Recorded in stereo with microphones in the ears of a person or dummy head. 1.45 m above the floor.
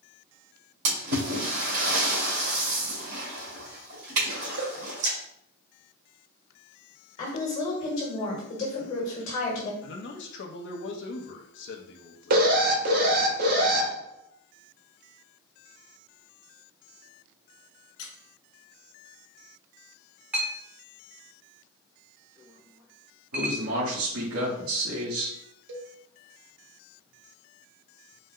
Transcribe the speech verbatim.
After this little pinch of warmth, the different groups retired to their... And a nice trouble there was over it, said the old lady. Who does the marshal speak up and says...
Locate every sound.
0.8 s a splash: 60° right (ahead or behind), 2.0 m
7.2 s a woman speaking: 35° left (ahead or behind), 1.3 m
9.8 s a man speaking: 60° left (ahead or behind), 0.7 m
12.3 s an alarm: 45° right (ahead or behind), 0.9 m
18.0 s a squeak: 70° left (ahead or behind), 1.2 m
20.3 s a clink: 10° right (ahead or behind), 0.9 m
23.3 s a man speaking: 75° right (ahead or behind), 1.5 m
25.7 s a cowbell: 75° right (ahead or behind), 0.7 m